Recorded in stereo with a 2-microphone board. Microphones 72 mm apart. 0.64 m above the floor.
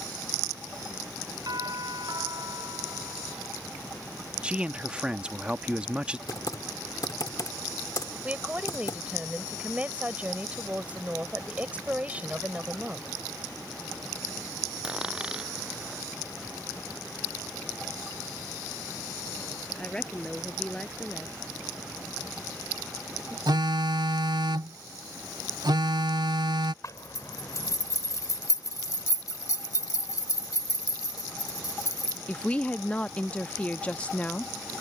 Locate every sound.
1.5 s a doorbell: 65° right (ahead or behind)
4.4 s a man speaking: 15° right (ahead or behind)
6.3 s typing on a keyboard: 60° left (ahead or behind)
8.2 s a woman speaking: 20° right (ahead or behind)
14.8 s a dropped coin: 10° right (ahead or behind)
19.8 s a woman speaking: 10° left (ahead or behind)
23.5 s a phone buzzing: 70° right (ahead or behind)
26.8 s a zipper: 55° left (ahead or behind)
32.3 s a woman speaking: 15° left (ahead or behind)